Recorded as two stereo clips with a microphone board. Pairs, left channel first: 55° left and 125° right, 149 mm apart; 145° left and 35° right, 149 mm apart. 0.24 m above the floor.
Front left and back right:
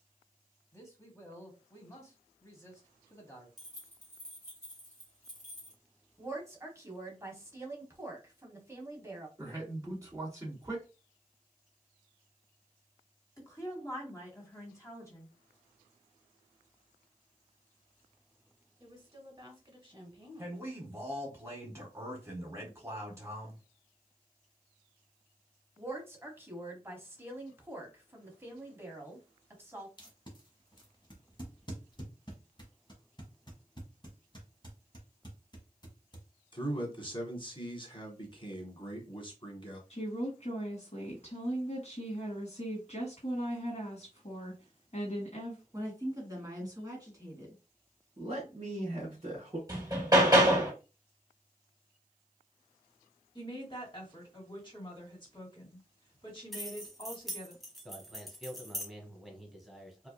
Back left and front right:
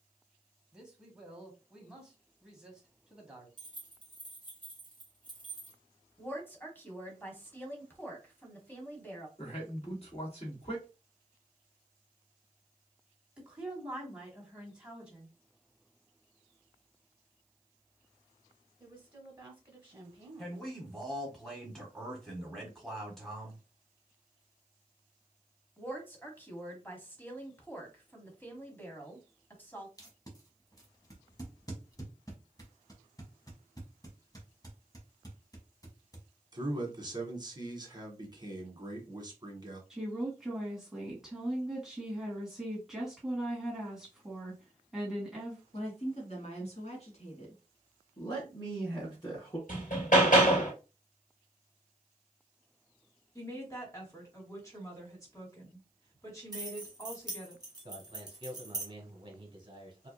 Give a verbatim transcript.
This we will, we must resist to the dark. Warts are cured by stealing pork from the family barrel. We're heading Boots Watson quick. The clear limelight of her intelligence. There was still a basket of champagne. Can we vol-plane to Earth in the Red Cloud, Tom? Warts are cured by stealing pork from the family barrel of salt. Through it, the seven seas have became great whispering gal. She wrote joyously, telling that she had received just what I had asked for, and in ev- When I think of them, I am so agitated. Let me have the hope. He made that effort of which her mother had spoken, but she made it altogether. God plants guilt among men when he desires. Uh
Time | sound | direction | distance
0.7 | a man speaking | 40° left | 1.1 m
3.6 | keys jangling | 160° right | 2 m
6.2 | a woman speaking | 160° right | 1.2 m
9.4 | a man speaking | 175° left | 2.5 m
13.4 | a woman speaking | 35° left | 1.6 m
18.8 | a woman speaking | 95° right | 1.1 m
20.4 | a man speaking | 130° right | 1.0 m
25.8 | a woman speaking | 165° right | 1.0 m
30.0 | tape being pulled | 95° left | 1.2 m
36.5 | a man speaking | 15° left | 1.4 m
39.9 | a woman speaking | 50° left | 1.6 m
45.7 | a woman speaking | 175° left | 1.8 m
48.2 | a man speaking | 160° right | 2.0 m
49.7 | hammering | 170° left | 2.5 m
53.4 | a woman speaking | 90° left | 1.9 m
56.5 | keys jangling | 35° right | 1.0 m
57.9 | a man speaking | 35° right | 1.2 m